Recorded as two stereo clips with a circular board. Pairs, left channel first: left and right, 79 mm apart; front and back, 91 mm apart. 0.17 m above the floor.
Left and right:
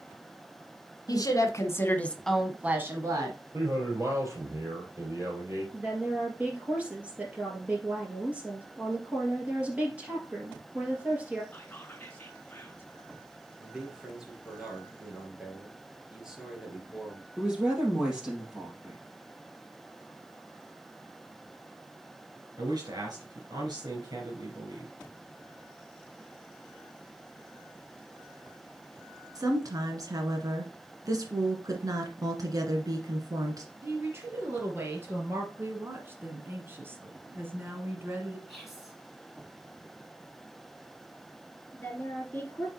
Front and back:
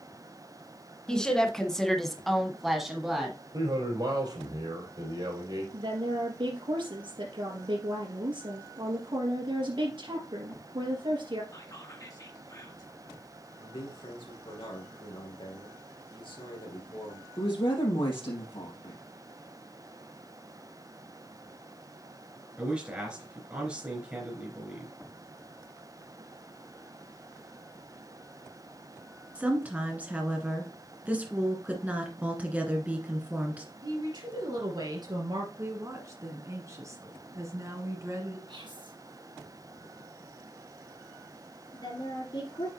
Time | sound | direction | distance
1.1 | a woman speaking | 80° left | 1.7 m
3.5 | a man speaking | 140° right | 4.5 m
5.7 | a woman speaking | 160° right | 3.5 m
11.5 | whispering | 30° left | 2.0 m
13.6 | a man speaking | 10° right | 3.5 m
17.4 | a woman speaking | 10° right | 4 m
22.6 | a man speaking | 105° right | 3 m
29.4 | a woman speaking | 110° right | 2.0 m
33.8 | a woman speaking | 145° right | 3.5 m
35.6 | a woman speaking | 140° right | 1.7 m
38.5 | whispering | straight behind | 3.5 m
41.7 | a woman speaking | 25° left | 4 m